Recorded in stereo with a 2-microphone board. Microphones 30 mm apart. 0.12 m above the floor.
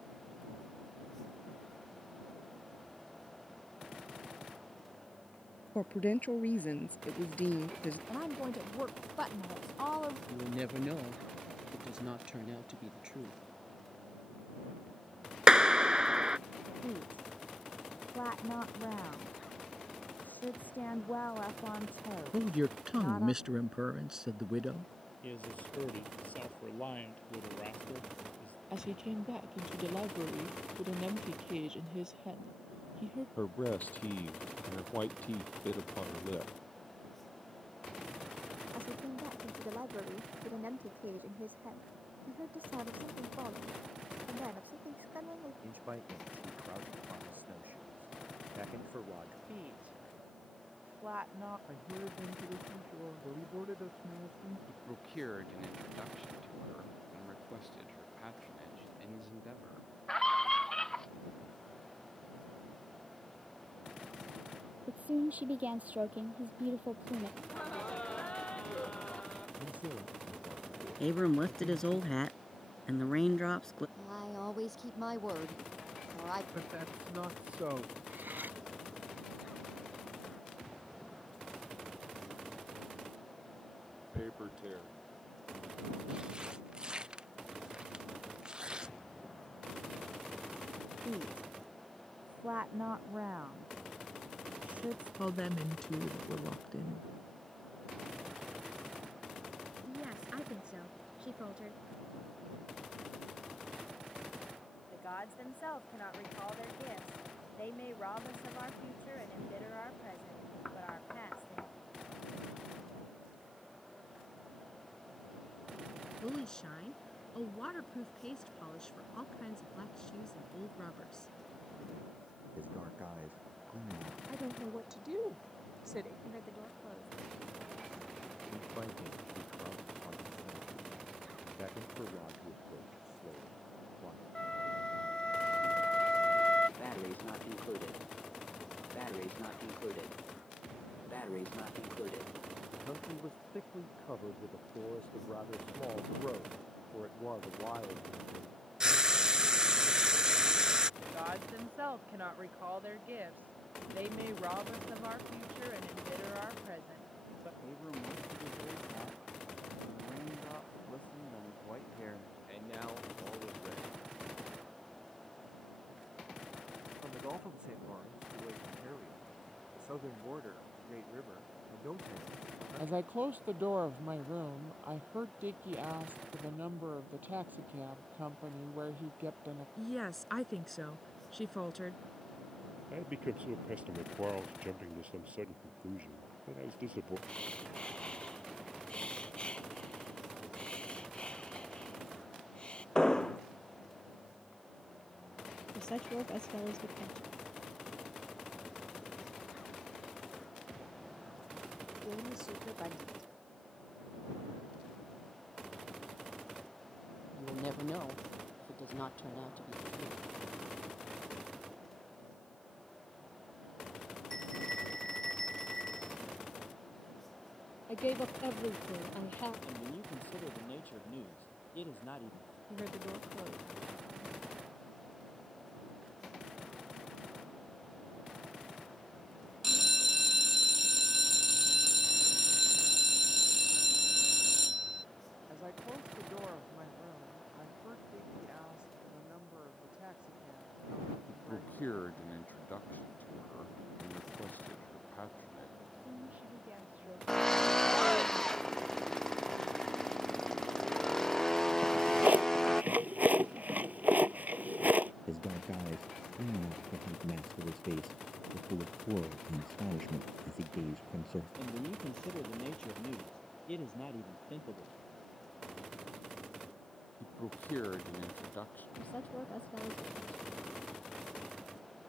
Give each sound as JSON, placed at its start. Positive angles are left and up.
{"t": 5.8, "sound": "a woman speaking", "side_deg": 55}
{"t": 8.1, "sound": "a woman speaking", "side_deg": 5}
{"t": 10.3, "sound": "a woman speaking", "side_deg": -30}
{"t": 15.5, "sound": "a clap", "side_deg": -25}
{"t": 16.8, "sound": "a woman speaking", "side_deg": 70}
{"t": 22.3, "sound": "a man speaking", "side_deg": -20}
{"t": 25.2, "sound": "a man speaking", "side_deg": 55}
{"t": 28.7, "sound": "a woman speaking", "side_deg": -15}
{"t": 33.4, "sound": "a man speaking", "side_deg": 60}
{"t": 38.7, "sound": "a woman speaking", "side_deg": -80}
{"t": 45.6, "sound": "a man speaking", "side_deg": -75}
{"t": 49.5, "sound": "a woman speaking", "side_deg": -50}
{"t": 51.7, "sound": "a man speaking", "side_deg": -40}
{"t": 54.7, "sound": "a man speaking", "side_deg": -5}
{"t": 60.1, "sound": "a scream", "side_deg": 15}
{"t": 64.9, "sound": "a woman speaking", "side_deg": -50}
{"t": 67.4, "sound": "laughter", "side_deg": 40}
{"t": 69.6, "sound": "a man speaking", "side_deg": -60}
{"t": 71.0, "sound": "a man speaking", "side_deg": 20}
{"t": 74.0, "sound": "a woman speaking", "side_deg": 10}
{"t": 76.5, "sound": "a man speaking", "side_deg": -45}
{"t": 78.1, "sound": "cutlery clinking", "side_deg": -85}
{"t": 84.1, "sound": "tearing paper", "side_deg": -35}
{"t": 91.0, "sound": "a woman speaking", "side_deg": -45}
{"t": 95.2, "sound": "a woman speaking", "side_deg": 20}
{"t": 99.8, "sound": "a woman speaking", "side_deg": -35}
{"t": 104.9, "sound": "a woman speaking", "side_deg": 80}
{"t": 110.7, "sound": "knocking", "side_deg": 25}
{"t": 116.2, "sound": "a woman speaking", "side_deg": 20}
{"t": 122.6, "sound": "a man speaking", "side_deg": -55}
{"t": 124.3, "sound": "a woman speaking", "side_deg": -10}
{"t": 126.2, "sound": "a woman speaking", "side_deg": 10}
{"t": 128.5, "sound": "a man speaking", "side_deg": -20}
{"t": 134.3, "sound": "a flute", "side_deg": 25}
{"t": 136.8, "sound": "breathing", "side_deg": 65}
{"t": 142.7, "sound": "a man speaking", "side_deg": 40}
{"t": 148.8, "sound": "frying", "side_deg": -20}
{"t": 151.0, "sound": "a woman speaking", "side_deg": -75}
{"t": 157.6, "sound": "a man speaking", "side_deg": 55}
{"t": 162.5, "sound": "a man speaking", "side_deg": 10}
{"t": 167.0, "sound": "a man speaking", "side_deg": -35}
{"t": 172.8, "sound": "a woman speaking", "side_deg": -70}
{"t": 179.8, "sound": "a woman speaking", "side_deg": 5}
{"t": 182.9, "sound": "a man speaking", "side_deg": -40}
{"t": 187.3, "sound": "breathing", "side_deg": 30}
{"t": 192.9, "sound": "an explosion", "side_deg": 20}
{"t": 195.8, "sound": "a woman speaking", "side_deg": 30}
{"t": 202.0, "sound": "a woman speaking", "side_deg": -25}
{"t": 207.4, "sound": "a woman speaking", "side_deg": 50}
{"t": 214.3, "sound": "a bell", "side_deg": 15}
{"t": 217.9, "sound": "a woman speaking", "side_deg": 65}
{"t": 219.7, "sound": "a man speaking", "side_deg": 65}
{"t": 222.7, "sound": "a woman speaking", "side_deg": -30}
{"t": 229.6, "sound": "a bell", "side_deg": -5}
{"t": 235.5, "sound": "a woman speaking", "side_deg": -35}
{"t": 241.3, "sound": "a man speaking", "side_deg": 70}
{"t": 245.8, "sound": "a woman speaking", "side_deg": -60}
{"t": 247.3, "sound": "a drill", "side_deg": 20}
{"t": 251.8, "sound": "a drawer", "side_deg": -65}
{"t": 255.3, "sound": "a man speaking", "side_deg": 15}
{"t": 261.6, "sound": "a man speaking", "side_deg": 35}
{"t": 267.2, "sound": "a man speaking", "side_deg": 70}
{"t": 269.0, "sound": "a woman speaking", "side_deg": 45}